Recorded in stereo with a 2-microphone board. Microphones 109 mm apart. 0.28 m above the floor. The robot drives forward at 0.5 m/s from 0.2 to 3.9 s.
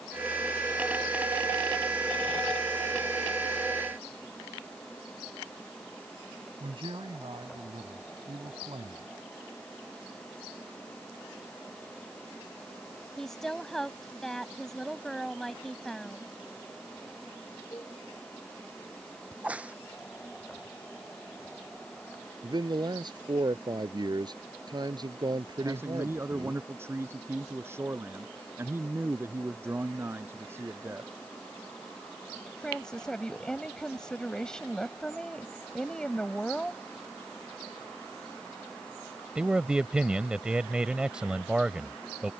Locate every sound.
6.6 s a man speaking: 55° right (ahead or behind)
13.2 s a woman speaking: 5° left (ahead or behind)
17.7 s a cowbell: 30° left (ahead or behind)
19.3 s a crack: 10° right (ahead or behind)
22.4 s a man speaking: 40° right (ahead or behind)
25.6 s a man speaking: 20° right (ahead or behind)
32.6 s a woman speaking: 5° left (ahead or behind)
39.4 s a man speaking: 10° right (ahead or behind)